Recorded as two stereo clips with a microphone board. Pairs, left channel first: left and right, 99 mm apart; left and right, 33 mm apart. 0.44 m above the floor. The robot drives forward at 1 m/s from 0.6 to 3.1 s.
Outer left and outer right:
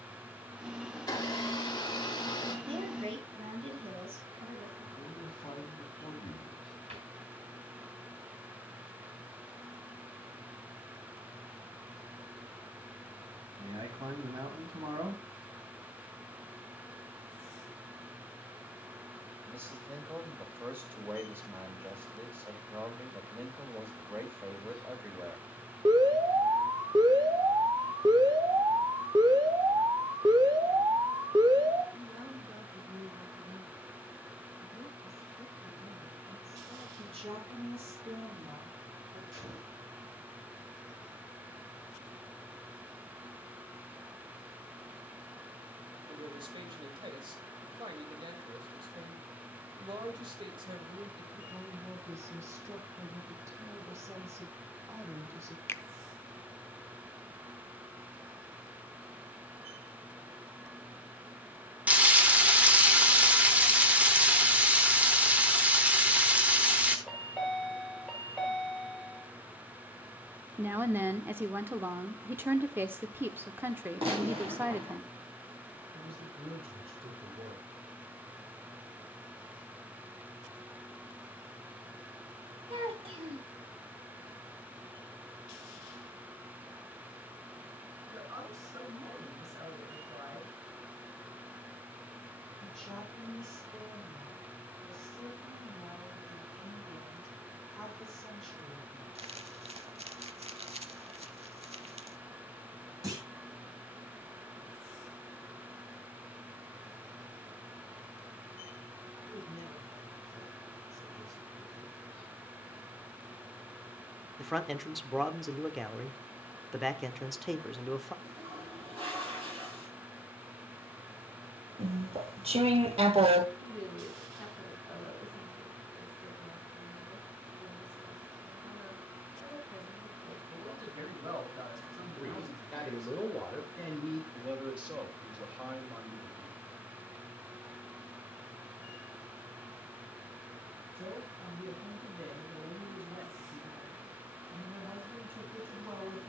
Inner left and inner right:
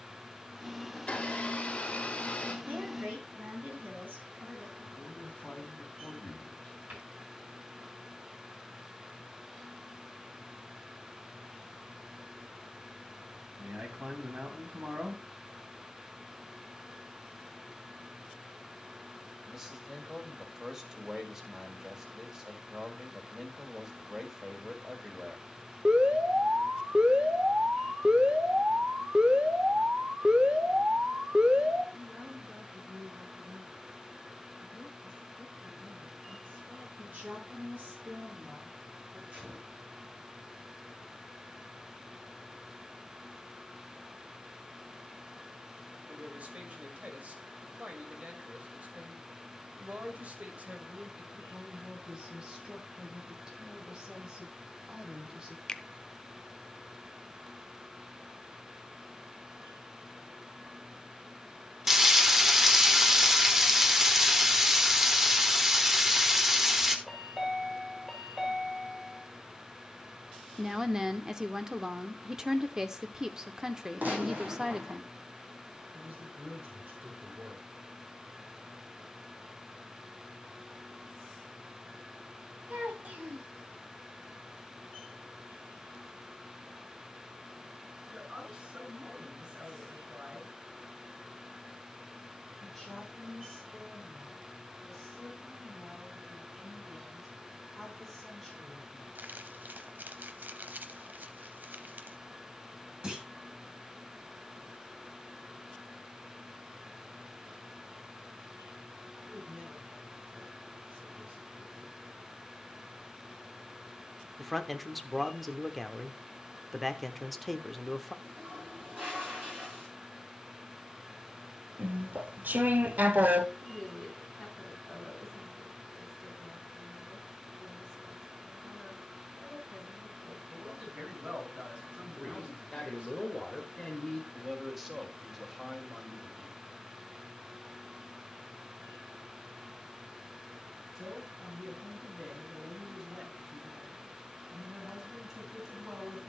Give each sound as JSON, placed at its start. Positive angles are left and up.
{"t": 1.0, "sound": "a blender", "side_deg": 35, "distance_m": 2.0}
{"t": 2.6, "sound": "a woman speaking", "side_deg": -75, "distance_m": 4.0}
{"t": 4.8, "sound": "a man speaking", "side_deg": 50, "distance_m": 3.5}
{"t": 6.9, "sound": "a cupboard door", "side_deg": -75, "distance_m": 5.0}
{"t": 13.6, "sound": "a man speaking", "side_deg": -50, "distance_m": 2.5}
{"t": 19.5, "sound": "a man speaking", "side_deg": -20, "distance_m": 2.0}
{"t": 25.9, "sound": "an alarm", "side_deg": -45, "distance_m": 0.7}
{"t": 31.9, "sound": "a woman speaking", "side_deg": -35, "distance_m": 7.5}
{"t": 37.0, "sound": "a woman speaking", "side_deg": -75, "distance_m": 4.5}
{"t": 39.3, "sound": "a gunshot", "side_deg": -40, "distance_m": 9.0}
{"t": 46.1, "sound": "a man speaking", "side_deg": -55, "distance_m": 1.9}
{"t": 51.3, "sound": "a woman speaking", "side_deg": -30, "distance_m": 2.5}
{"t": 55.7, "sound": "a finger snap", "side_deg": 25, "distance_m": 0.5}
{"t": 61.9, "sound": "frying", "side_deg": -15, "distance_m": 1.1}
{"t": 67.1, "sound": "a chime", "side_deg": 0, "distance_m": 2.0}
{"t": 70.6, "sound": "a woman speaking", "side_deg": -20, "distance_m": 0.7}
{"t": 74.0, "sound": "a gunshot", "side_deg": -70, "distance_m": 4.0}
{"t": 75.9, "sound": "a man speaking", "side_deg": -75, "distance_m": 4.0}
{"t": 82.7, "sound": "a child speaking", "side_deg": -70, "distance_m": 2.5}
{"t": 88.1, "sound": "a woman speaking", "side_deg": -30, "distance_m": 4.5}
{"t": 92.6, "sound": "a woman speaking", "side_deg": -5, "distance_m": 5.5}
{"t": 99.2, "sound": "crumpling", "side_deg": -85, "distance_m": 0.7}
{"t": 103.0, "sound": "a clunk", "side_deg": -40, "distance_m": 2.5}
{"t": 109.2, "sound": "a man speaking", "side_deg": -35, "distance_m": 8.0}
{"t": 114.4, "sound": "a man speaking", "side_deg": 0, "distance_m": 0.8}
{"t": 118.2, "sound": "a toilet flushing", "side_deg": -60, "distance_m": 8.0}
{"t": 121.8, "sound": "chewing", "side_deg": -75, "distance_m": 0.5}
{"t": 123.6, "sound": "a woman speaking", "side_deg": -10, "distance_m": 5.0}
{"t": 130.5, "sound": "a man speaking", "side_deg": -40, "distance_m": 4.0}
{"t": 132.2, "sound": "a man speaking", "side_deg": 5, "distance_m": 1.6}
{"t": 134.3, "sound": "a man speaking", "side_deg": -15, "distance_m": 2.0}
{"t": 140.9, "sound": "a man speaking", "side_deg": -20, "distance_m": 2.5}